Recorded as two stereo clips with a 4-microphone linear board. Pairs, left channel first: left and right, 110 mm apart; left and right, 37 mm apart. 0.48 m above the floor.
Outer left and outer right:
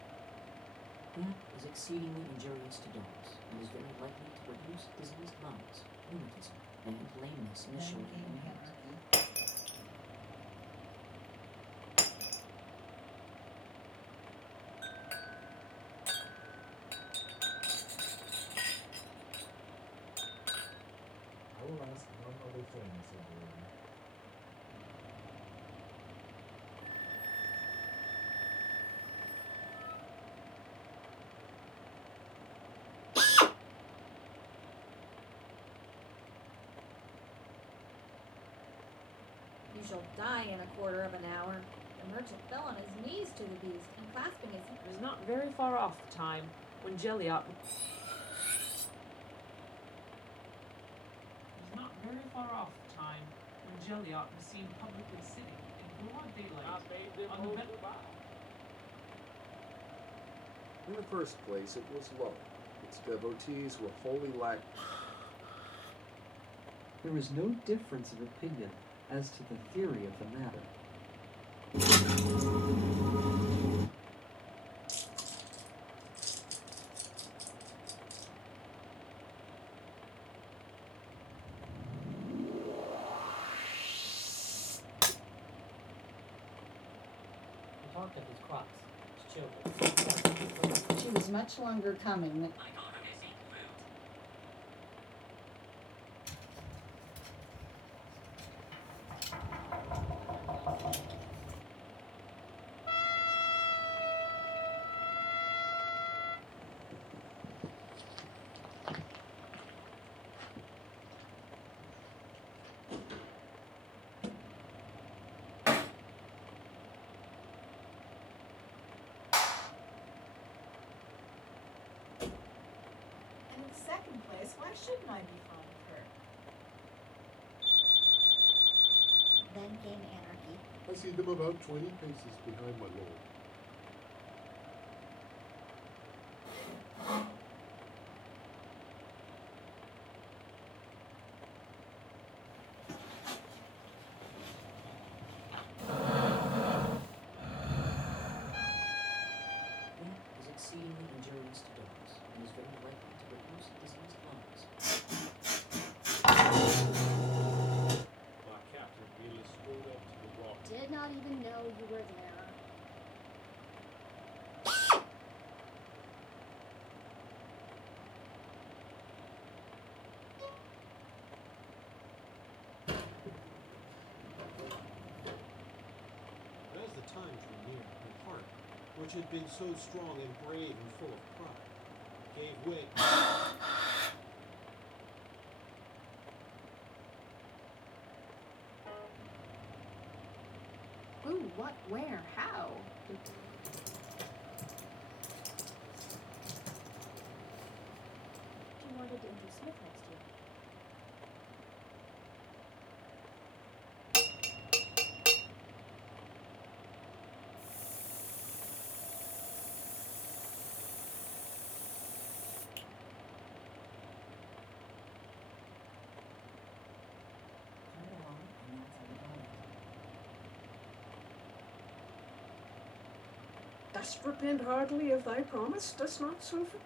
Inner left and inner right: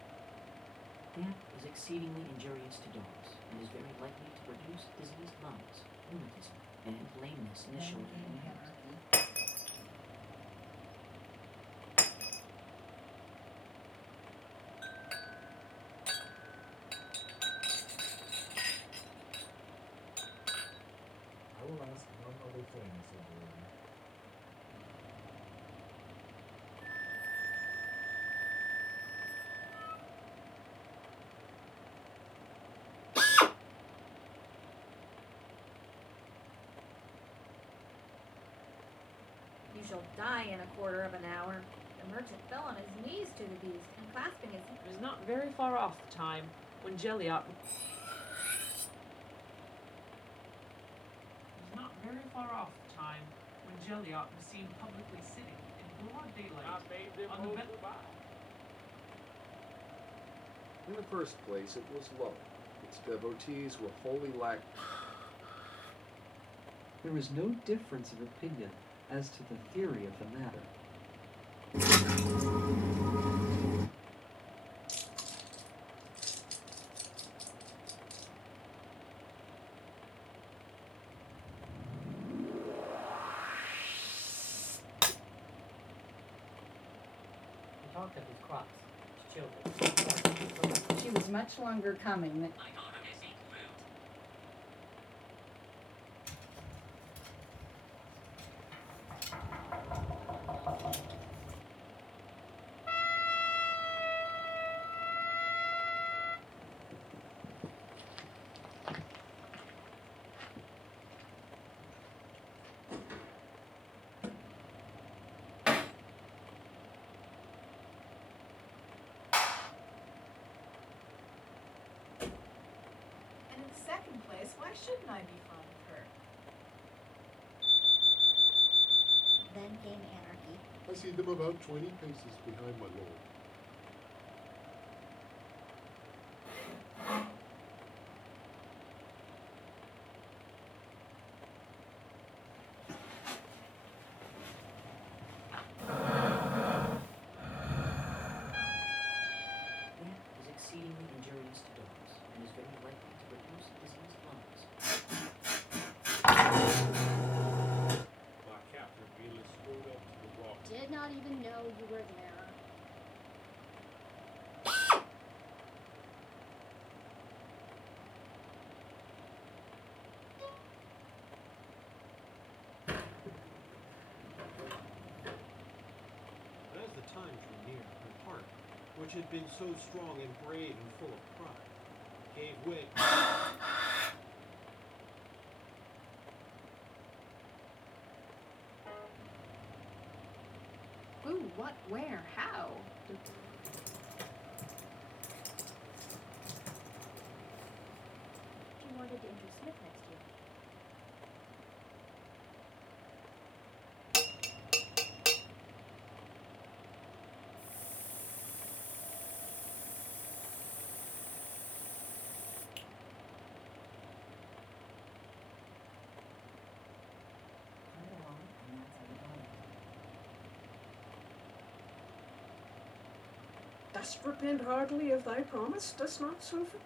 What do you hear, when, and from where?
1.1 s a man speaking: 30° right (ahead or behind), 1.2 m
7.7 s a woman speaking: 35° left (ahead or behind), 2 m
9.1 s breaking glass: 65° left (ahead or behind), 0.7 m
14.8 s a clink: 25° left (ahead or behind), 1.5 m
21.6 s a man speaking: 30° left (ahead or behind), 2.5 m
26.8 s a flute: 50° left (ahead or behind), 3.5 m
33.1 s a drill: 35° left (ahead or behind), 3 m
39.7 s a woman speaking: 50° right (ahead or behind), 1.2 m
44.8 s a woman speaking: 25° left (ahead or behind), 0.9 m
47.6 s cutlery clinking: 55° left (ahead or behind), 2.5 m
51.5 s a woman speaking: 35° left (ahead or behind), 4 m
56.6 s a woman speaking: 40° left (ahead or behind), 0.8 m
60.9 s a man speaking: 25° right (ahead or behind), 0.9 m
64.7 s breathing: 30° left (ahead or behind), 4 m
67.0 s a man speaking: 20° right (ahead or behind), 1.5 m
71.7 s a splash: 80° right, 1.8 m
74.9 s chewing: 25° left (ahead or behind), 1.2 m
81.1 s a whoosh: 75° right (ahead or behind), 1.4 m
85.0 s breaking glass: 35° right (ahead or behind), 1.3 m
87.8 s a man speaking: 65° right (ahead or behind), 1.9 m
89.7 s writing: 20° right (ahead or behind), 0.5 m
91.0 s a woman speaking: 50° left (ahead or behind), 2 m
92.6 s whispering: 20° right (ahead or behind), 1.2 m
96.3 s tapping: 40° left (ahead or behind), 3.5 m
102.9 s a trumpet: 45° left (ahead or behind), 1.3 m
106.5 s footsteps: 55° right (ahead or behind), 1.5 m; by 112.8 s 35° left (ahead or behind), 3.5 m
112.9 s a whoosh: 80° right, 1.7 m
114.2 s a thud: 85° right, 0.9 m
115.7 s hammering: 25° right (ahead or behind), 0.9 m
119.3 s a clap: 35° left (ahead or behind), 1.9 m
122.2 s a door slam: 35° left (ahead or behind), 3 m
123.5 s a woman speaking: 30° left (ahead or behind), 4 m
127.6 s an alarm: 5° left (ahead or behind), 2.5 m
129.5 s a woman speaking: 5° right (ahead or behind), 1.9 m
130.9 s a man speaking: 20° left (ahead or behind), 1.1 m
136.4 s sawing: 45° left (ahead or behind), 1.3 m
142.5 s footsteps: 20° left (ahead or behind), 2 m; by 145.7 s 65° left (ahead or behind), 2.5 m
145.8 s breathing: 55° right (ahead or behind), 1.5 m
148.5 s a trumpet: 70° right (ahead or behind), 1.9 m
150.0 s a man speaking: 40° right (ahead or behind), 1.6 m
154.8 s scissors: 45° left (ahead or behind), 3 m
156.2 s a drill: 85° left, 1.1 m
158.4 s a man speaking: 55° left (ahead or behind), 3.5 m
160.7 s a woman speaking: 25° left (ahead or behind), 0.8 m
164.7 s a drill: 35° right (ahead or behind), 1.8 m
170.4 s a violin: 35° right (ahead or behind), 1.6 m
172.9 s a sliding door: 60° right (ahead or behind), 1.5 m
176.7 s a man speaking: 45° left (ahead or behind), 1.2 m
182.9 s breathing: 40° left (ahead or behind), 3.5 m
188.8 s a piano: 25° left (ahead or behind), 2.5 m
191.2 s a woman speaking: 25° left (ahead or behind), 1.0 m
193.3 s typing on a keyboard: 50° left (ahead or behind), 2 m
198.8 s a woman speaking: 35° left (ahead or behind), 0.9 m
204.1 s a bell: 10° right (ahead or behind), 0.7 m
207.6 s a hiss: 60° left (ahead or behind), 0.8 m
212.8 s a finger snap: 25° right (ahead or behind), 1.0 m
217.9 s a woman speaking: 55° left (ahead or behind), 2.5 m
223.9 s a woman speaking: 5° left (ahead or behind), 1.0 m